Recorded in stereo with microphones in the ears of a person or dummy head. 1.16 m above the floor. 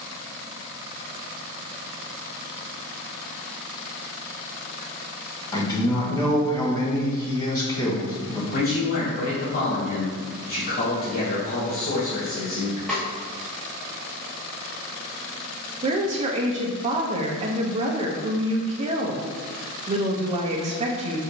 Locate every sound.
5.5 s a man speaking: 20° left (ahead or behind), 1.1 m
8.5 s a man speaking: 45° left (ahead or behind), 1.0 m
12.9 s a snare drum: 5° left (ahead or behind), 1.3 m
15.8 s a woman speaking: 35° right (ahead or behind), 0.7 m